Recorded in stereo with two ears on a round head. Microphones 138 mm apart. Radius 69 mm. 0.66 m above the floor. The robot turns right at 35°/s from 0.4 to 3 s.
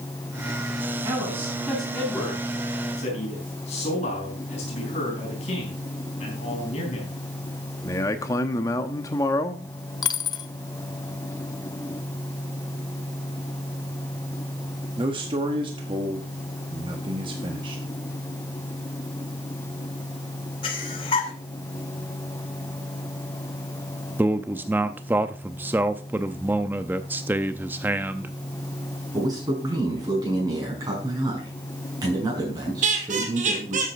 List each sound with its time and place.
1.0 s a man speaking: 25° right, 4.5 m; by 7.1 s 45° left, 4.5 m
7.8 s a man speaking: 20° left (ahead or behind), 1.1 m
10.0 s a dropped coin: 30° left (ahead or behind), 0.9 m
15.0 s a man speaking: 35° right (ahead or behind), 1.2 m
20.6 s breathing: 35° left (ahead or behind), 2.5 m
24.2 s a man speaking: 15° right (ahead or behind), 0.5 m
29.1 s a man speaking: 25° right (ahead or behind), 6 m
32.8 s a squeak: 50° right (ahead or behind), 2 m